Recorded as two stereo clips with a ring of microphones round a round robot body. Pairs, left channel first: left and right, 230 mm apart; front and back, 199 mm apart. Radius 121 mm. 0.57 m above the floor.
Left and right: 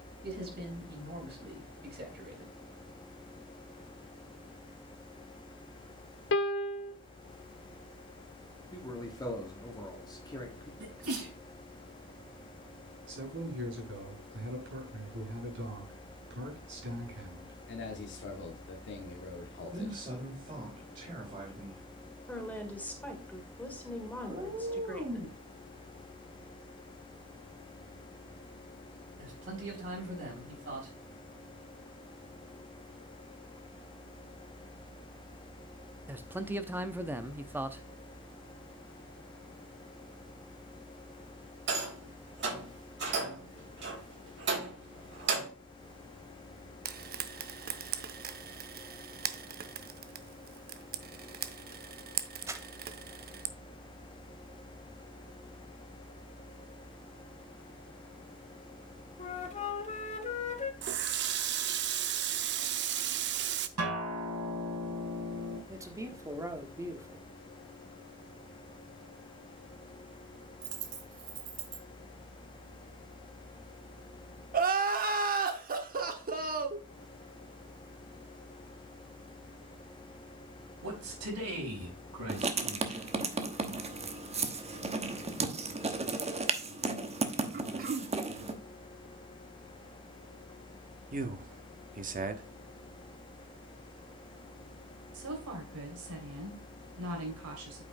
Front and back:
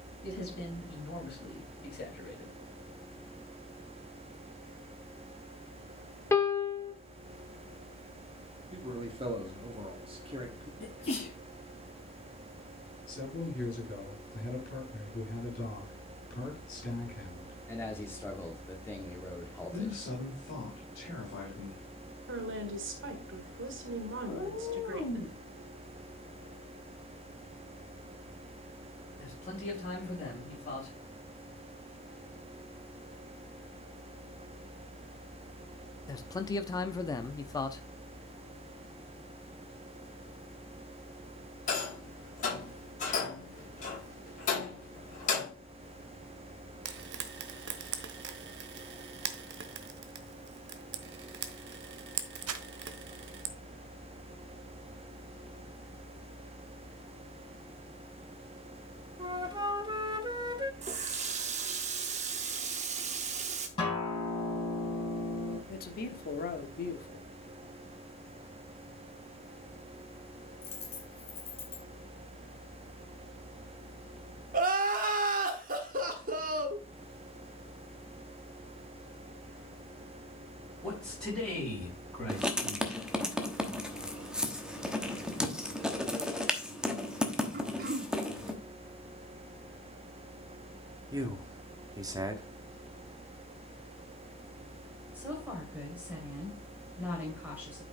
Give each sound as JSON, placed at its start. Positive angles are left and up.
{"t": 0.2, "sound": "a man speaking", "azimuth_deg": -45, "distance_m": 3.0}
{"t": 6.3, "sound": "a piano", "azimuth_deg": 75, "distance_m": 1.9}
{"t": 8.7, "sound": "a man speaking", "azimuth_deg": 150, "distance_m": 1.5}
{"t": 10.8, "sound": "a sneeze", "azimuth_deg": -65, "distance_m": 5.0}
{"t": 13.1, "sound": "a man speaking", "azimuth_deg": -55, "distance_m": 5.5}
{"t": 17.7, "sound": "a man speaking", "azimuth_deg": 75, "distance_m": 1.2}
{"t": 19.7, "sound": "a man speaking", "azimuth_deg": -35, "distance_m": 3.0}
{"t": 22.3, "sound": "a woman speaking", "azimuth_deg": 175, "distance_m": 1.8}
{"t": 24.2, "sound": "a cat meowing", "azimuth_deg": -25, "distance_m": 2.5}
{"t": 29.2, "sound": "a man speaking", "azimuth_deg": -60, "distance_m": 4.5}
{"t": 36.1, "sound": "a man speaking", "azimuth_deg": -25, "distance_m": 0.6}
{"t": 41.7, "sound": "a rattle", "azimuth_deg": -55, "distance_m": 3.5}
{"t": 46.9, "sound": "frying", "azimuth_deg": -140, "distance_m": 0.6}
{"t": 52.5, "sound": "crumpling", "azimuth_deg": -165, "distance_m": 0.7}
{"t": 59.2, "sound": "a flute", "azimuth_deg": 125, "distance_m": 1.0}
{"t": 60.8, "sound": "a running tap", "azimuth_deg": -125, "distance_m": 0.6}
{"t": 63.8, "sound": "a guitar", "azimuth_deg": -70, "distance_m": 4.5}
{"t": 65.7, "sound": "a man speaking", "azimuth_deg": -15, "distance_m": 1.1}
{"t": 70.6, "sound": "a dropped coin", "azimuth_deg": -65, "distance_m": 1.6}
{"t": 74.5, "sound": "crying", "azimuth_deg": -135, "distance_m": 1.1}
{"t": 80.8, "sound": "a man speaking", "azimuth_deg": -85, "distance_m": 5.0}
{"t": 82.3, "sound": "writing", "azimuth_deg": -100, "distance_m": 1.0}
{"t": 87.5, "sound": "throat clearing", "azimuth_deg": -135, "distance_m": 0.7}
{"t": 91.1, "sound": "a man speaking", "azimuth_deg": -120, "distance_m": 1.0}
{"t": 95.1, "sound": "a woman speaking", "azimuth_deg": -100, "distance_m": 2.5}